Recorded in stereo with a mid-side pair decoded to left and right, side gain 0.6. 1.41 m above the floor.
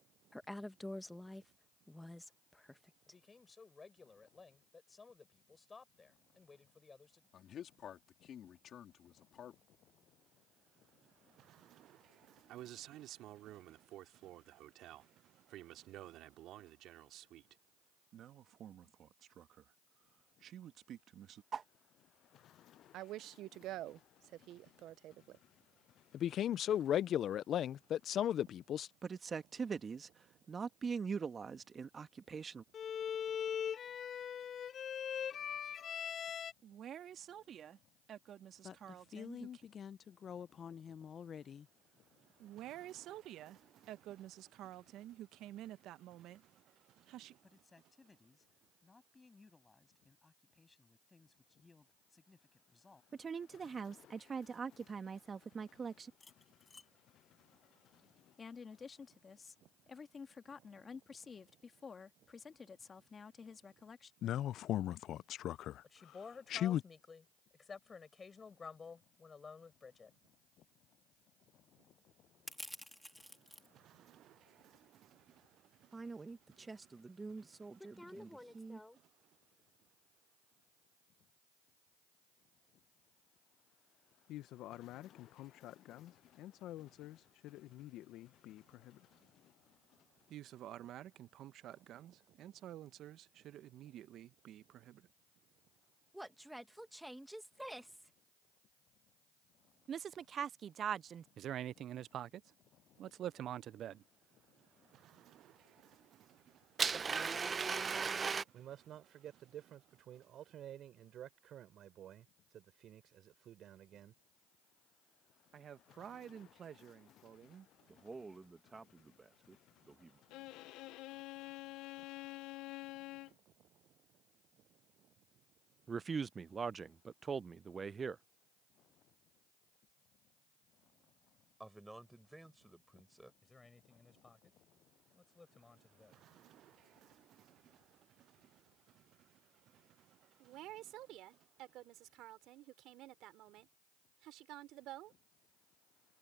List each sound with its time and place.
0.3 s a woman speaking: 5° left
3.1 s a man speaking: 20° left
7.3 s a man speaking: 45° left
12.5 s a man speaking: 60° right
18.1 s a man speaking: 50° right
21.5 s a whoosh: 35° right
22.9 s a woman speaking: 60° right
26.1 s a man speaking: 50° left
29.0 s a man speaking: 30° right
32.7 s a violin: 45° left
36.6 s a woman speaking: 45° right
38.6 s a woman speaking: 40° left
42.4 s a woman speaking: 60° right
47.4 s a man speaking: 20° left
53.1 s a woman speaking: 30° right
56.2 s cutlery clinking: 20° left
58.4 s a woman speaking: 30° left
64.2 s a man speaking: 55° left
65.8 s a woman speaking: 25° left
72.5 s crushing: 5° left
75.9 s a man speaking: 20° right
77.8 s a woman speaking: 5° left
84.3 s a man speaking: 60° left
90.3 s a man speaking: 55° right
96.1 s a woman speaking: 5° right
99.9 s a woman speaking: 40° right
101.4 s a man speaking: 50° right
106.8 s a blender: 30° right
108.5 s a man speaking: 50° right
115.5 s a man speaking: 40° right
117.9 s a man speaking: 20° right
120.3 s a violin: 70° left
125.9 s a man speaking: 30° right
131.6 s a man speaking: 5° right
133.4 s a man speaking: 20° left
140.4 s a woman speaking: 65° right